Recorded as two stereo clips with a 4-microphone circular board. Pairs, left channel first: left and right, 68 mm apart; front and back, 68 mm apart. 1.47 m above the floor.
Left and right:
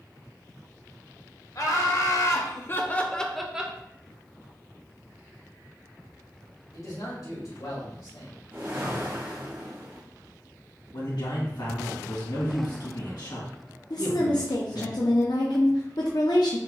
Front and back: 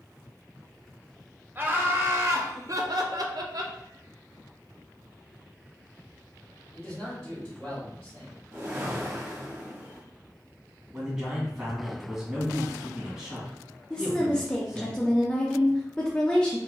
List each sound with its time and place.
1.6 s laughter: 120° left, 1.1 m; by 3.8 s 160° right, 0.6 m
6.7 s a man speaking: 70° left, 2 m
8.5 s a whoosh: 145° right, 1.4 m
10.9 s a man speaking: 100° left, 2 m
13.9 s a woman speaking: 75° left, 0.6 m